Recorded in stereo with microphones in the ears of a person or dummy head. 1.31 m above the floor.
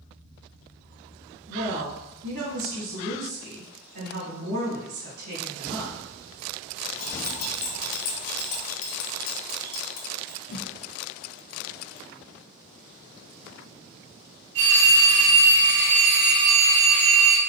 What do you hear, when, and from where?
1.5 s a woman speaking: 85° right, 1.9 m
7.0 s cutlery clinking: 50° left (ahead or behind), 1.1 m
10.5 s a whoosh: 55° left (ahead or behind), 0.6 m
14.6 s a phone ringing: 65° right (ahead or behind), 1.6 m